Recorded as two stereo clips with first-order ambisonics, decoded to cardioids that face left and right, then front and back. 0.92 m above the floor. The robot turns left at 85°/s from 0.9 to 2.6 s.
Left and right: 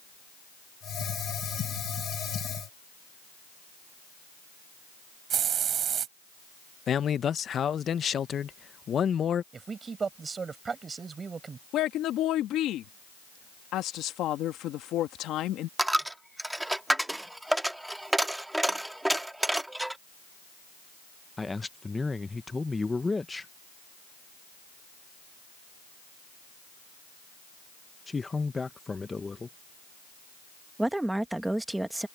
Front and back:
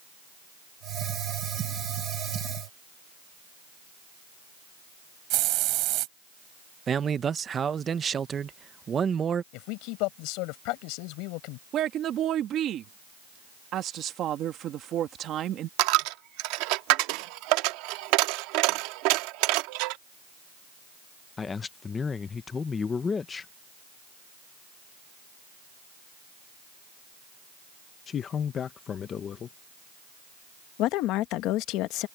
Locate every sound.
5.3 s a hiss: 145° right
6.9 s a man speaking: 130° left
9.5 s a man speaking: 20° right
11.7 s a woman speaking: 130° left
15.8 s a dropped coin: 175° right
21.4 s a man speaking: 25° left
28.1 s a man speaking: 25° left
30.8 s a woman speaking: 5° right